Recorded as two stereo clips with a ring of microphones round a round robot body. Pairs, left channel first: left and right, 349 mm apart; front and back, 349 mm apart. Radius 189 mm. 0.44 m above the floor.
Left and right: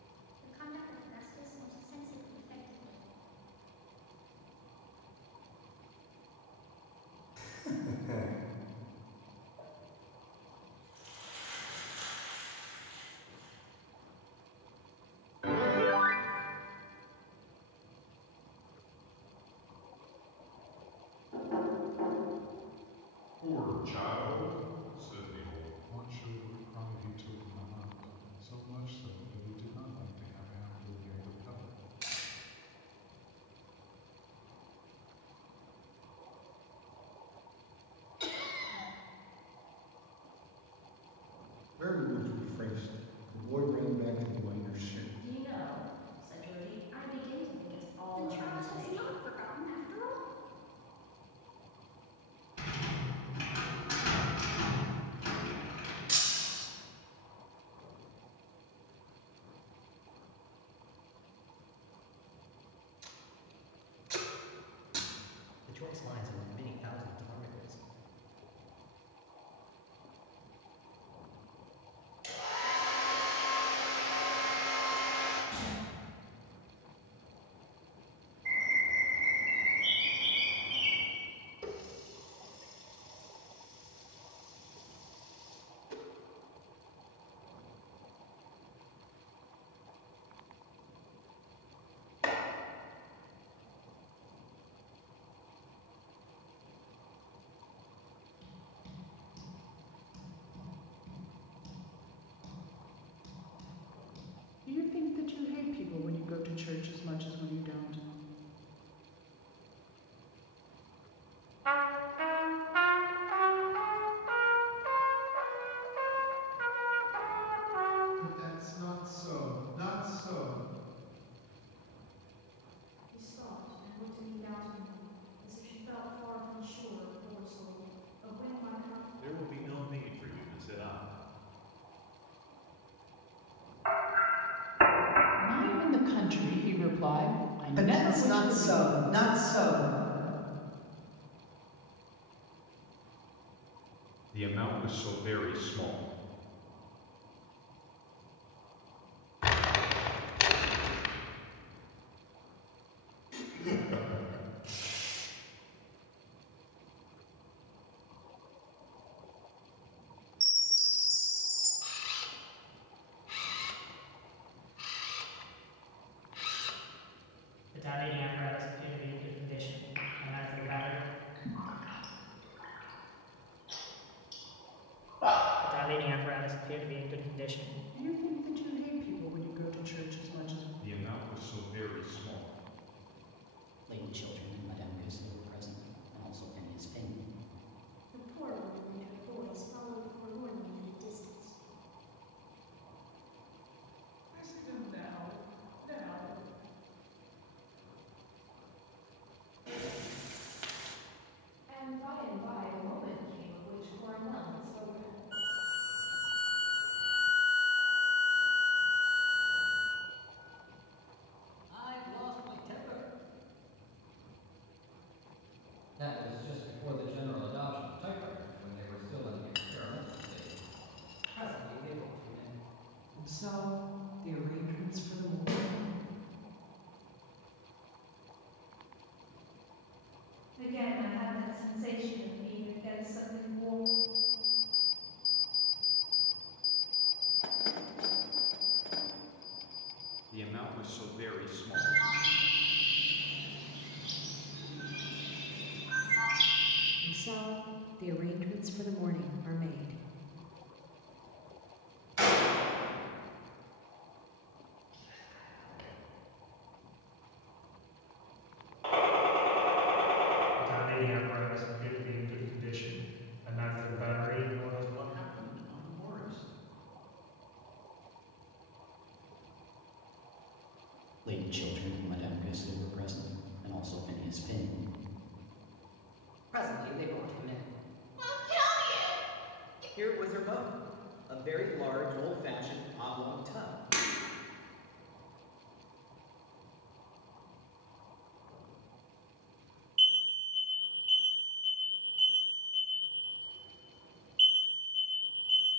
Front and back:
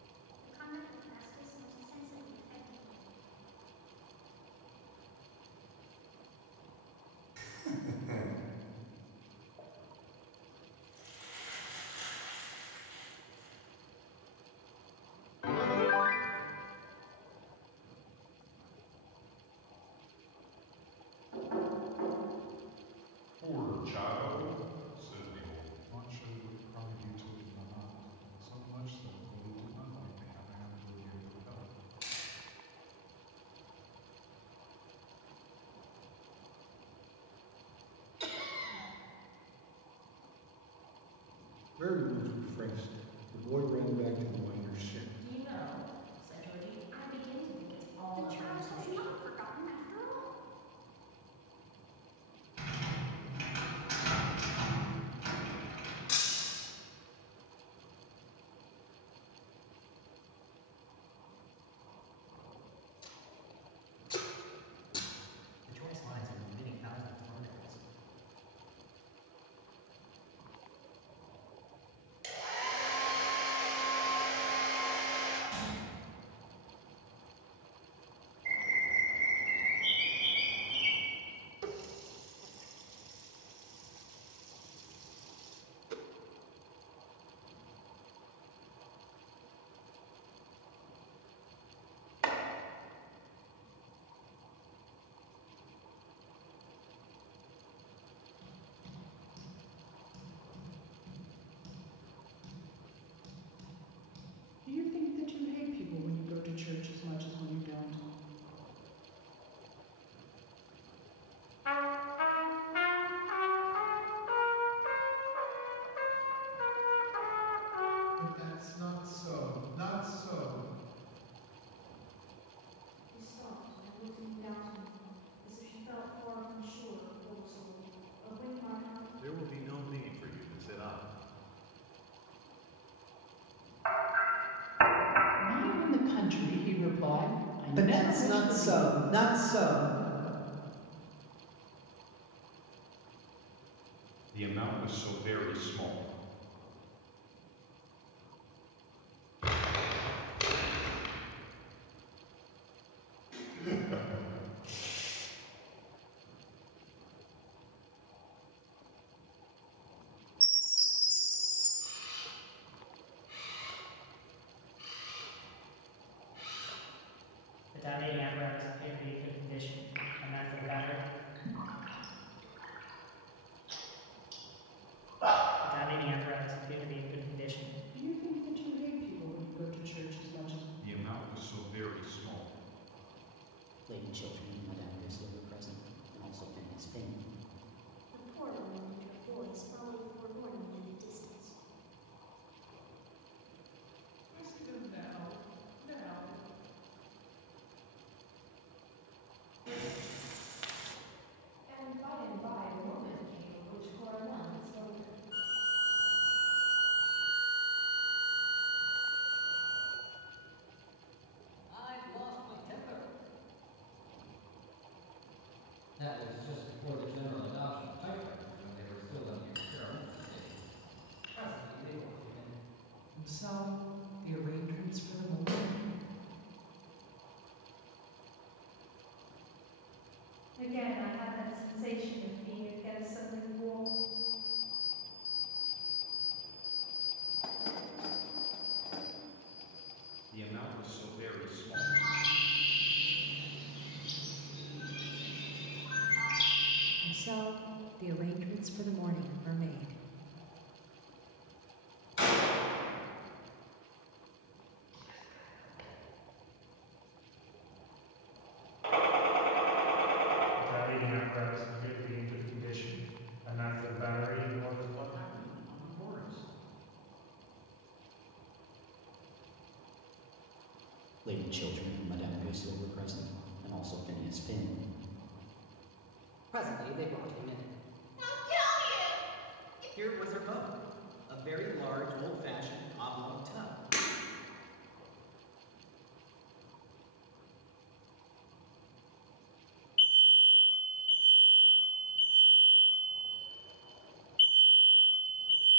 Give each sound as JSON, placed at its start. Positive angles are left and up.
{"t": 0.4, "sound": "a woman speaking", "azimuth_deg": -140, "distance_m": 2.0}
{"t": 7.4, "sound": "laughter", "azimuth_deg": 165, "distance_m": 1.1}
{"t": 9.6, "sound": "crumpling", "azimuth_deg": -95, "distance_m": 2.5}
{"t": 15.4, "sound": "a piano", "azimuth_deg": -30, "distance_m": 0.5}
{"t": 21.3, "sound": "knocking", "azimuth_deg": -135, "distance_m": 3.0}
{"t": 23.4, "sound": "a man speaking", "azimuth_deg": -130, "distance_m": 2.5}
{"t": 25.9, "sound": "a man speaking", "azimuth_deg": 180, "distance_m": 1.4}
{"t": 32.0, "sound": "a camera shutter", "azimuth_deg": -60, "distance_m": 2.5}
{"t": 38.2, "sound": "laughter", "azimuth_deg": -140, "distance_m": 0.8}
{"t": 41.8, "sound": "a man speaking", "azimuth_deg": -140, "distance_m": 1.0}
{"t": 45.1, "sound": "a woman speaking", "azimuth_deg": -175, "distance_m": 2.0}
{"t": 48.2, "sound": "a woman speaking", "azimuth_deg": 160, "distance_m": 1.1}
{"t": 52.6, "sound": "a rattle", "azimuth_deg": -135, "distance_m": 1.7}
{"t": 56.1, "sound": "breaking glass", "azimuth_deg": -25, "distance_m": 1.1}
{"t": 63.0, "sound": "tape being pulled", "azimuth_deg": -80, "distance_m": 1.2}
{"t": 65.7, "sound": "a man speaking", "azimuth_deg": 145, "distance_m": 1.3}
{"t": 72.2, "sound": "a hair dryer", "azimuth_deg": -145, "distance_m": 2.5}
{"t": 75.5, "sound": "a gunshot", "azimuth_deg": -165, "distance_m": 2.5}
{"t": 78.5, "sound": "a bird", "azimuth_deg": -115, "distance_m": 1.9}
{"t": 81.6, "sound": "a running tap", "azimuth_deg": -160, "distance_m": 0.5}
{"t": 85.9, "sound": "a whoosh", "azimuth_deg": -130, "distance_m": 0.5}
{"t": 92.2, "sound": "chopping", "azimuth_deg": -165, "distance_m": 1.1}
{"t": 98.4, "sound": "tapping", "azimuth_deg": -140, "distance_m": 1.9}
{"t": 104.7, "sound": "a woman speaking", "azimuth_deg": 145, "distance_m": 0.8}
{"t": 111.7, "sound": "a trumpet", "azimuth_deg": -55, "distance_m": 0.9}
{"t": 118.2, "sound": "a man speaking", "azimuth_deg": -145, "distance_m": 2.5}
{"t": 123.1, "sound": "a woman speaking", "azimuth_deg": -65, "distance_m": 2.5}
{"t": 129.2, "sound": "a man speaking", "azimuth_deg": -105, "distance_m": 0.7}
{"t": 133.8, "sound": "hammering", "azimuth_deg": -135, "distance_m": 1.9}
{"t": 135.4, "sound": "a woman speaking", "azimuth_deg": -65, "distance_m": 1.3}
{"t": 137.8, "sound": "a man speaking", "azimuth_deg": -110, "distance_m": 1.5}
{"t": 144.3, "sound": "a man speaking", "azimuth_deg": -175, "distance_m": 1.4}
{"t": 149.4, "sound": "crumpling", "azimuth_deg": 80, "distance_m": 0.9}
{"t": 153.3, "sound": "laughter", "azimuth_deg": 85, "distance_m": 0.7}
{"t": 154.6, "sound": "tearing paper", "azimuth_deg": -65, "distance_m": 0.8}
{"t": 160.4, "sound": "a chime", "azimuth_deg": -95, "distance_m": 2.0}
{"t": 161.8, "sound": "a camera shutter", "azimuth_deg": 80, "distance_m": 1.0}
{"t": 167.7, "sound": "a man speaking", "azimuth_deg": -75, "distance_m": 3.0}
{"t": 169.9, "sound": "a gasp", "azimuth_deg": -170, "distance_m": 2.5}
{"t": 175.6, "sound": "a man speaking", "azimuth_deg": 5, "distance_m": 0.8}
{"t": 177.9, "sound": "a woman speaking", "azimuth_deg": 120, "distance_m": 1.2}
{"t": 180.8, "sound": "a man speaking", "azimuth_deg": 170, "distance_m": 1.6}
{"t": 183.9, "sound": "a man speaking", "azimuth_deg": -105, "distance_m": 1.2}
{"t": 188.1, "sound": "a woman speaking", "azimuth_deg": -145, "distance_m": 1.6}
{"t": 194.3, "sound": "a woman speaking", "azimuth_deg": -45, "distance_m": 2.0}
{"t": 199.7, "sound": "breathing", "azimuth_deg": -120, "distance_m": 0.8}
{"t": 201.7, "sound": "a woman speaking", "azimuth_deg": -110, "distance_m": 2.0}
{"t": 205.3, "sound": "a violin", "azimuth_deg": -80, "distance_m": 1.4}
{"t": 211.7, "sound": "a man speaking", "azimuth_deg": -65, "distance_m": 2.0}
{"t": 216.0, "sound": "a man speaking", "azimuth_deg": -55, "distance_m": 1.7}
{"t": 219.6, "sound": "a clink", "azimuth_deg": 70, "distance_m": 0.7}
{"t": 221.3, "sound": "a man speaking", "azimuth_deg": -75, "distance_m": 3.0}
{"t": 223.2, "sound": "a woman speaking", "azimuth_deg": -140, "distance_m": 2.5}
{"t": 225.5, "sound": "a snare drum", "azimuth_deg": -160, "distance_m": 1.7}
{"t": 230.6, "sound": "a woman speaking", "azimuth_deg": -90, "distance_m": 2.5}
{"t": 233.8, "sound": "an alarm clock", "azimuth_deg": 30, "distance_m": 0.6}
{"t": 240.3, "sound": "a man speaking", "azimuth_deg": 0, "distance_m": 1.5}
{"t": 241.7, "sound": "a bird", "azimuth_deg": -80, "distance_m": 1.9}
{"t": 247.0, "sound": "a woman speaking", "azimuth_deg": -165, "distance_m": 0.7}
{"t": 252.2, "sound": "a gunshot", "azimuth_deg": -55, "distance_m": 3.0}
{"t": 254.9, "sound": "whispering", "azimuth_deg": -125, "distance_m": 2.0}
{"t": 258.8, "sound": "a gunshot", "azimuth_deg": -125, "distance_m": 2.0}
{"t": 260.6, "sound": "a man speaking", "azimuth_deg": -100, "distance_m": 3.0}
{"t": 264.9, "sound": "a man speaking", "azimuth_deg": -105, "distance_m": 3.0}
{"t": 271.2, "sound": "a man speaking", "azimuth_deg": -115, "distance_m": 1.2}
{"t": 276.5, "sound": "a man speaking", "azimuth_deg": -115, "distance_m": 1.0}
{"t": 278.2, "sound": "a shout", "azimuth_deg": -65, "distance_m": 2.5}
{"t": 280.0, "sound": "a man speaking", "azimuth_deg": -170, "distance_m": 1.2}
{"t": 283.9, "sound": "breaking glass", "azimuth_deg": -70, "distance_m": 2.5}
{"t": 290.0, "sound": "a fire alarm", "azimuth_deg": -85, "distance_m": 2.5}